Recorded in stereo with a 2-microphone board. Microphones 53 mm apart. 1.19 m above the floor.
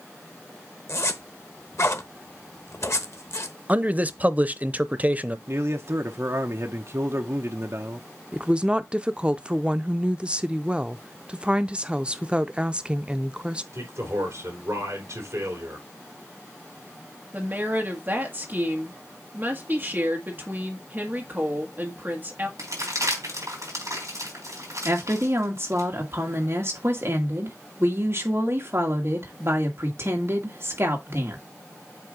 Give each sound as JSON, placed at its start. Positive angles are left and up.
{"t": 0.9, "sound": "a zipper", "side_deg": 60, "distance_m": 0.9}
{"t": 3.7, "sound": "a man speaking", "side_deg": -30, "distance_m": 0.6}
{"t": 5.5, "sound": "a man speaking", "side_deg": -55, "distance_m": 0.8}
{"t": 8.3, "sound": "a woman speaking", "side_deg": -20, "distance_m": 0.5}
{"t": 13.7, "sound": "a man speaking", "side_deg": -60, "distance_m": 3.5}
{"t": 17.3, "sound": "a woman speaking", "side_deg": -35, "distance_m": 1.6}
{"t": 22.6, "sound": "crumpling", "side_deg": -70, "distance_m": 4.0}
{"t": 24.9, "sound": "a woman speaking", "side_deg": -50, "distance_m": 2.0}